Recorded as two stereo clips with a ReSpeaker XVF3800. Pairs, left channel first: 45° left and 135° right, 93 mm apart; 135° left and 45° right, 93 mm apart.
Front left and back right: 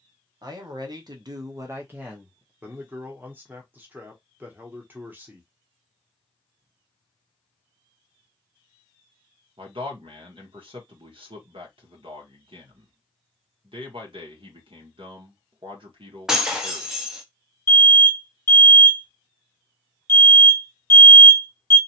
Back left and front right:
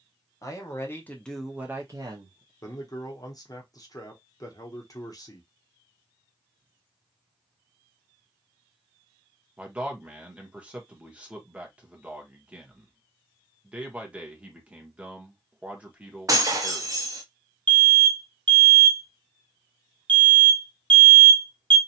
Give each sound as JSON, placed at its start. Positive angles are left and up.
{"t": 0.4, "sound": "a man speaking", "azimuth_deg": -175, "distance_m": 0.9}
{"t": 2.6, "sound": "a man speaking", "azimuth_deg": 165, "distance_m": 0.8}
{"t": 9.6, "sound": "a man speaking", "azimuth_deg": -120, "distance_m": 0.9}
{"t": 16.3, "sound": "breaking glass", "azimuth_deg": -55, "distance_m": 0.6}
{"t": 17.7, "sound": "an alarm", "azimuth_deg": -20, "distance_m": 0.6}